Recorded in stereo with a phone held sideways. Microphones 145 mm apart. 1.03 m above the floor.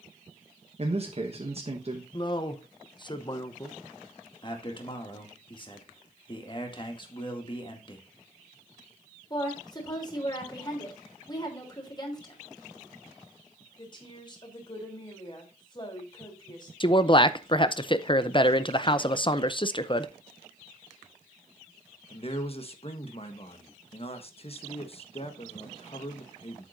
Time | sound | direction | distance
0.8 | a man speaking | 45° right (ahead or behind) | 1.2 m
2.1 | a man speaking | 30° left (ahead or behind) | 0.8 m
4.4 | a man speaking | 35° left (ahead or behind) | 2 m
9.3 | a woman speaking | 30° left (ahead or behind) | 3.5 m
13.8 | a woman speaking | 35° left (ahead or behind) | 3.5 m
16.8 | a man speaking | 35° left (ahead or behind) | 0.6 m
22.1 | a man speaking | 40° left (ahead or behind) | 1.2 m